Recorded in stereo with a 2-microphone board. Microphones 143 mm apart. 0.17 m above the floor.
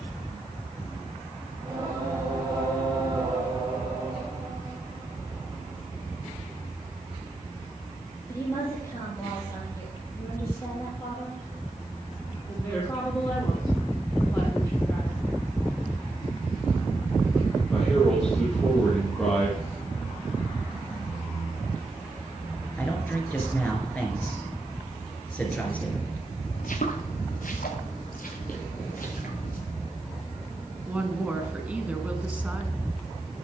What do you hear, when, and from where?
1.5 s singing: 25° right (ahead or behind), 4.5 m
8.3 s a woman speaking: 20° left (ahead or behind), 5.5 m
12.5 s a woman speaking: 25° left (ahead or behind), 4.5 m
17.7 s a man speaking: 5° left (ahead or behind), 6 m
22.8 s a man speaking: 10° left (ahead or behind), 2.5 m
26.5 s footsteps: 70° left (ahead or behind), 1.6 m; by 29.6 s 85° left, 4.5 m
30.9 s a woman speaking: 10° right (ahead or behind), 1.5 m